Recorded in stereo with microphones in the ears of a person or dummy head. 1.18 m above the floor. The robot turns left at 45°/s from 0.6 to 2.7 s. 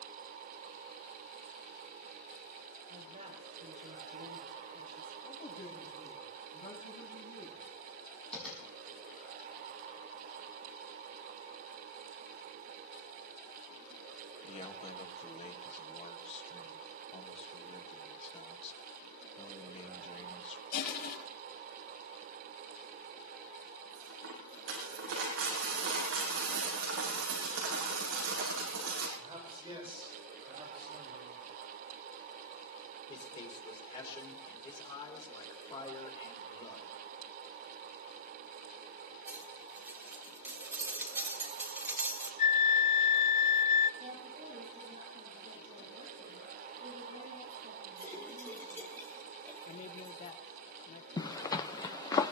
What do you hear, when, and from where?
2.9 s a woman speaking: 40° right (ahead or behind), 3 m
5.2 s a man speaking: 50° left (ahead or behind), 10 m
8.3 s tapping: 10° left (ahead or behind), 6.5 m
14.4 s a man speaking: 30° left (ahead or behind), 1.8 m
20.7 s crushing: 55° left (ahead or behind), 5.5 m
23.9 s a dropped coin: 70° right (ahead or behind), 5.5 m
29.2 s a man speaking: 20° right (ahead or behind), 5.5 m
33.1 s a man speaking: 30° left (ahead or behind), 2.5 m
39.3 s cutlery clinking: 15° right (ahead or behind), 1.8 m
42.4 s a flute: 40° left (ahead or behind), 0.7 m
44.0 s a woman speaking: 30° right (ahead or behind), 7 m
48.0 s a splash: 15° left (ahead or behind), 2.5 m
49.7 s a man speaking: 40° left (ahead or behind), 0.5 m
51.2 s a zipper: 25° left (ahead or behind), 0.6 m